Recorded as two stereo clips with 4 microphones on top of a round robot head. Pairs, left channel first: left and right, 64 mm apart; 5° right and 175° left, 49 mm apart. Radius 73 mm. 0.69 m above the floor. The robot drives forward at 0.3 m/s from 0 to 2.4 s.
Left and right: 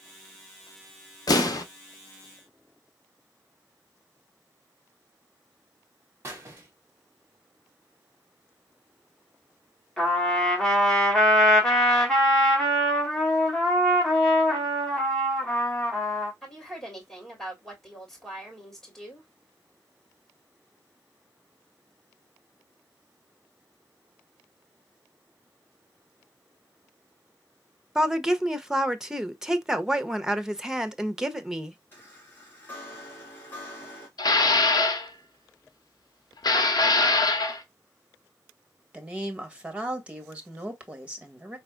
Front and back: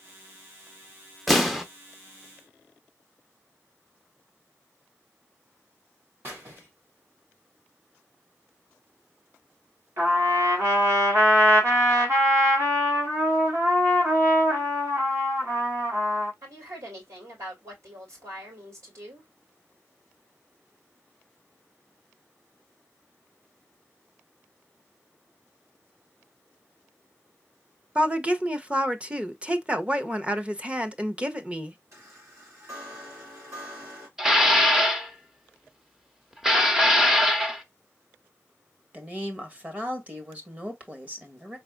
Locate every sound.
1.3 s an explosion: 90° left, 1.0 m; by 1.6 s 95° left, 1.0 m
6.2 s a squeak: 140° right, 2 m
10.0 s a trumpet: 170° left, 1.9 m
16.4 s a woman speaking: 170° left, 3.5 m
27.9 s a woman speaking: 160° right, 0.7 m
31.9 s a chime: 150° left, 2.5 m
34.2 s dishes clattering: 100° left, 0.8 m
38.9 s a woman speaking: 150° right, 1.3 m